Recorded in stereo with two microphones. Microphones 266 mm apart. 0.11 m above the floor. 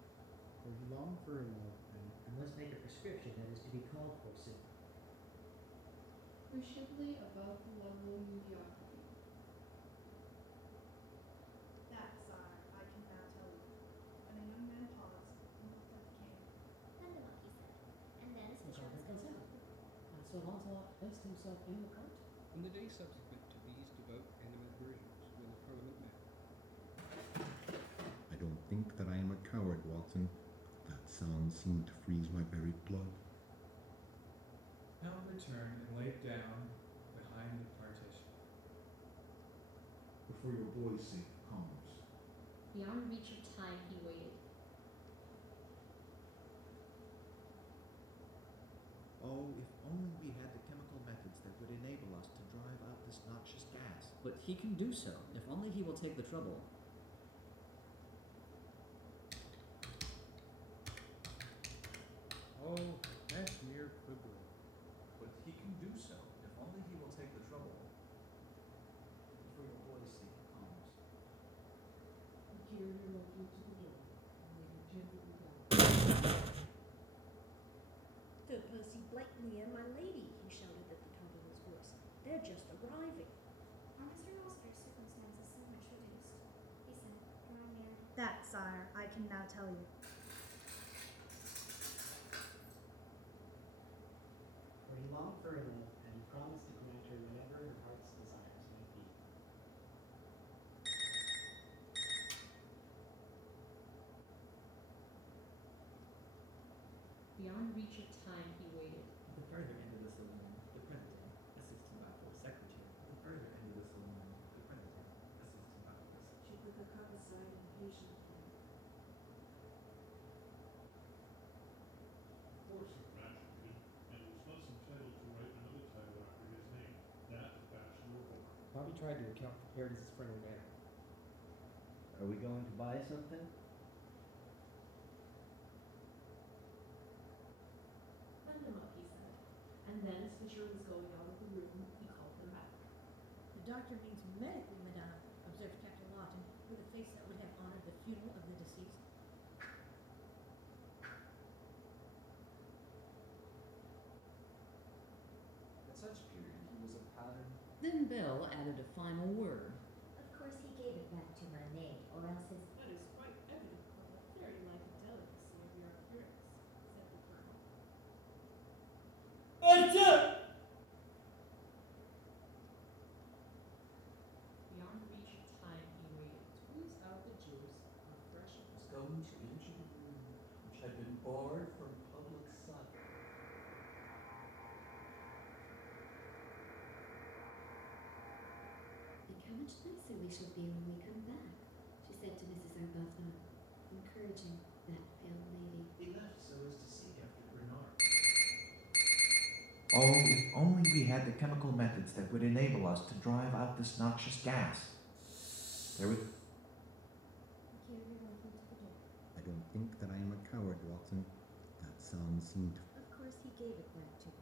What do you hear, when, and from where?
0.6 s a man speaking: 20° right (ahead or behind), 1.3 m
2.2 s a man speaking: 45° right (ahead or behind), 2 m
6.5 s a woman speaking: 50° right (ahead or behind), 7 m
11.9 s a woman speaking: 30° left (ahead or behind), 3 m
17.0 s a woman speaking: 55° right (ahead or behind), 2.5 m
18.6 s a man speaking: 20° left (ahead or behind), 3.5 m
22.5 s a man speaking: 30° right (ahead or behind), 1.2 m
27.0 s running footsteps: 45° right (ahead or behind), 8 m; by 28.1 s 50° right (ahead or behind), 8 m
28.3 s a man speaking: 5° right (ahead or behind), 1.1 m
35.0 s a man speaking: 45° right (ahead or behind), 3 m
40.3 s a man speaking: 50° right (ahead or behind), 2.5 m
42.7 s a woman speaking: 20° right (ahead or behind), 5 m
49.2 s a man speaking: 20° left (ahead or behind), 1.1 m
54.2 s a man speaking: 20° left (ahead or behind), 1.2 m
59.3 s typing on a keyboard: 45° right (ahead or behind), 1.2 m
62.6 s a man speaking: 15° left (ahead or behind), 1.3 m
65.2 s a man speaking: 5° right (ahead or behind), 5 m
69.4 s a man speaking: 5° left (ahead or behind), 4 m
72.5 s a woman speaking: 35° right (ahead or behind), 5.5 m
75.7 s an explosion: 25° right (ahead or behind), 0.5 m
78.5 s a woman speaking: 30° left (ahead or behind), 2 m
84.0 s a woman speaking: 40° right (ahead or behind), 6 m
88.2 s a woman speaking: 15° right (ahead or behind), 1.2 m
90.0 s cutlery clinking: 40° right (ahead or behind), 4 m
94.9 s a man speaking: 75° right (ahead or behind), 8 m
100.8 s an alarm: centre (ahead or behind), 4 m
102.3 s a snare drum: 55° left (ahead or behind), 1.1 m
107.4 s a woman speaking: 20° left (ahead or behind), 1.6 m
109.3 s a man speaking: 60° right (ahead or behind), 3 m
113.0 s a man speaking: 60° right (ahead or behind), 7 m
116.4 s a woman speaking: 65° right (ahead or behind), 8 m
122.5 s a man speaking: 30° right (ahead or behind), 6 m
128.7 s a man speaking: 20° left (ahead or behind), 2.5 m
132.1 s a man speaking: 5° left (ahead or behind), 2 m
138.4 s a woman speaking: 80° right, 6 m
143.6 s a woman speaking: 20° right (ahead or behind), 1.7 m
149.6 s a whoosh: 55° right (ahead or behind), 8.5 m
155.9 s a man speaking: 5° left (ahead or behind), 5 m
157.8 s a woman speaking: 30° left (ahead or behind), 1.3 m
160.2 s a woman speaking: 5° left (ahead or behind), 4 m
162.8 s a woman speaking: 60° right (ahead or behind), 3.5 m
169.6 s a scream: 15° left (ahead or behind), 3.5 m
174.7 s a woman speaking: 10° left (ahead or behind), 3 m
176.6 s a woman speaking: 40° right (ahead or behind), 4 m
178.7 s a woman speaking: 10° left (ahead or behind), 6 m
182.9 s a buzzer: 15° left (ahead or behind), 3 m
189.3 s a woman speaking: 45° left (ahead or behind), 2.5 m
196.0 s a man speaking: 50° right (ahead or behind), 7.5 m
198.0 s an alarm: 15° left (ahead or behind), 2 m
199.9 s a man speaking: 5° left (ahead or behind), 3.5 m
205.2 s a hiss: 40° right (ahead or behind), 3.5 m
207.7 s a woman speaking: 15° left (ahead or behind), 3.5 m
209.4 s a man speaking: 15° left (ahead or behind), 1.1 m
212.9 s a woman speaking: 15° right (ahead or behind), 1.3 m